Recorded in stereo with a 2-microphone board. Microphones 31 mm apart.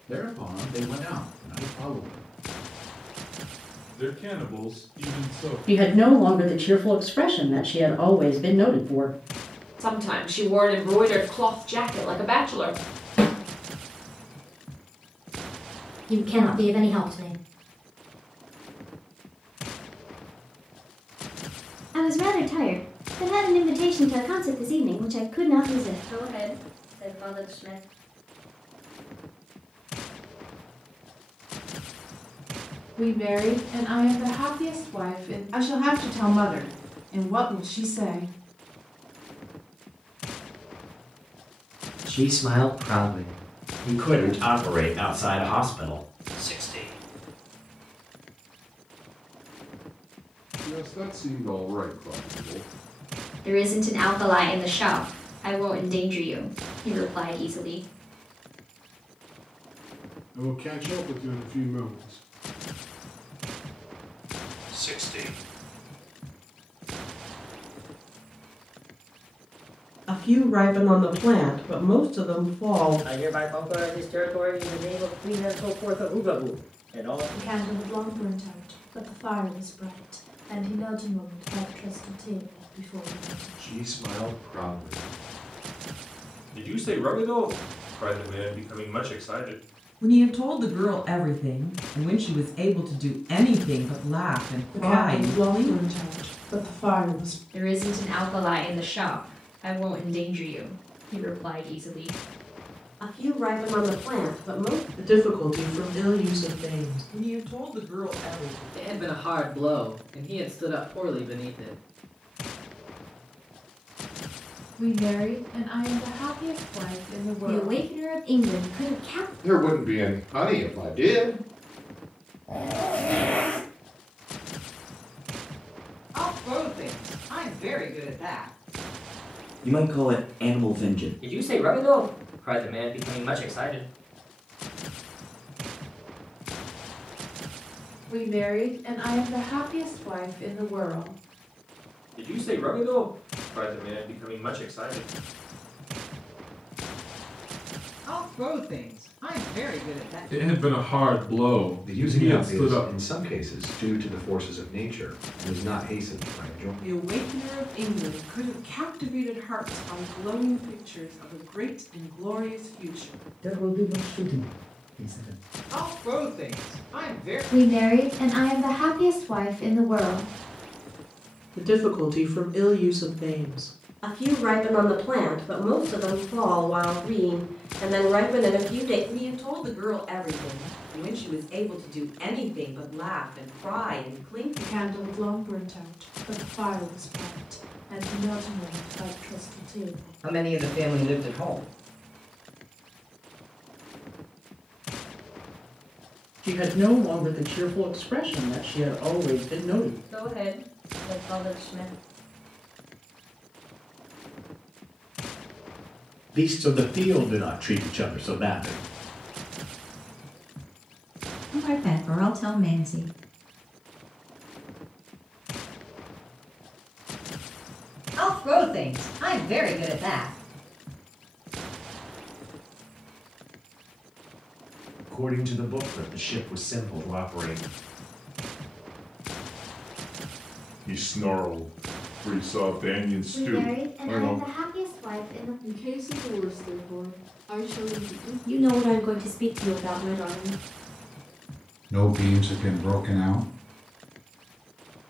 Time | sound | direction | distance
0.1 | a man speaking | 35° right (ahead or behind) | 2 m
4.0 | a man speaking | 10° left (ahead or behind) | 1.9 m
5.7 | a woman speaking | 35° left (ahead or behind) | 1.2 m
9.8 | a woman speaking | 5° left (ahead or behind) | 1.4 m
13.2 | a snare drum | 60° left (ahead or behind) | 1.6 m
16.1 | a woman speaking | 25° right (ahead or behind) | 2.0 m
21.9 | a woman speaking | 5° right (ahead or behind) | 1.0 m
26.1 | a woman speaking | 45° left (ahead or behind) | 1.8 m
33.0 | a woman speaking | 5° left (ahead or behind) | 1.5 m
35.5 | a woman speaking | 25° right (ahead or behind) | 1.5 m
42.1 | a man speaking | 35° left (ahead or behind) | 1.2 m
43.8 | a man speaking | 20° right (ahead or behind) | 1.5 m
46.4 | a man speaking | 20° left (ahead or behind) | 1.1 m
50.6 | a man speaking | 20° left (ahead or behind) | 1.8 m
53.4 | a woman speaking | 20° right (ahead or behind) | 1.1 m
60.4 | a man speaking | 35° left (ahead or behind) | 1.9 m
64.7 | a man speaking | 20° right (ahead or behind) | 1.1 m
70.1 | a woman speaking | centre (ahead or behind) | 2 m
73.0 | a man speaking | 25° right (ahead or behind) | 1.4 m
77.3 | a woman speaking | 30° left (ahead or behind) | 1.9 m
83.6 | a man speaking | 10° right (ahead or behind) | 1.2 m
86.5 | a man speaking | 20° left (ahead or behind) | 1.0 m
90.0 | a woman speaking | 5° right (ahead or behind) | 1.3 m
94.7 | a woman speaking | 20° left (ahead or behind) | 1.1 m
97.5 | a woman speaking | 10° left (ahead or behind) | 1.8 m
103.0 | a woman speaking | 25° left (ahead or behind) | 1.4 m
105.0 | a woman speaking | 10° right (ahead or behind) | 1.6 m
107.1 | a woman speaking | 30° right (ahead or behind) | 1.8 m
108.7 | a man speaking | 30° right (ahead or behind) | 1.9 m
114.8 | a woman speaking | 35° left (ahead or behind) | 1.4 m
117.5 | a woman speaking | 15° left (ahead or behind) | 1.4 m
119.4 | a man speaking | 10° left (ahead or behind) | 2 m
122.5 | a zipper | 55° left (ahead or behind) | 0.7 m
126.1 | a woman speaking | 20° right (ahead or behind) | 1.1 m
129.6 | a man speaking | 35° left (ahead or behind) | 1.7 m
131.2 | a man speaking | 15° right (ahead or behind) | 1.1 m
138.1 | a woman speaking | 50° left (ahead or behind) | 1.7 m
142.2 | a man speaking | centre (ahead or behind) | 1.6 m
148.1 | a woman speaking | 35° right (ahead or behind) | 2 m
150.3 | a man speaking | 5° left (ahead or behind) | 1.5 m
151.8 | a man speaking | 30° left (ahead or behind) | 1.8 m
156.8 | a woman speaking | 20° right (ahead or behind) | 1.6 m
163.4 | a man speaking | 30° right (ahead or behind) | 1.6 m
165.7 | a woman speaking | 10° right (ahead or behind) | 1.1 m
167.5 | a woman speaking | 15° left (ahead or behind) | 1.1 m
171.6 | a woman speaking | 5° right (ahead or behind) | 1.0 m
174.0 | a woman speaking | 10° left (ahead or behind) | 1.7 m
179.1 | a woman speaking | 20° right (ahead or behind) | 1.4 m
184.6 | a woman speaking | 20° right (ahead or behind) | 1.1 m
190.2 | a man speaking | 20° right (ahead or behind) | 1.7 m
196.4 | a woman speaking | 35° right (ahead or behind) | 1.4 m
200.1 | a woman speaking | 25° left (ahead or behind) | 1.4 m
206.3 | a man speaking | 20° right (ahead or behind) | 1.4 m
211.5 | a woman speaking | 5° left (ahead or behind) | 1.2 m
218.2 | a woman speaking | 30° right (ahead or behind) | 2 m
225.1 | a man speaking | 20° left (ahead or behind) | 1.6 m
230.9 | a man speaking | 35° right (ahead or behind) | 1.8 m
233.3 | a woman speaking | 25° right (ahead or behind) | 1.2 m
235.6 | a woman speaking | 10° left (ahead or behind) | 1.2 m
238.4 | a woman speaking | 20° right (ahead or behind) | 1.3 m
241.9 | a man speaking | 5° right (ahead or behind) | 1.2 m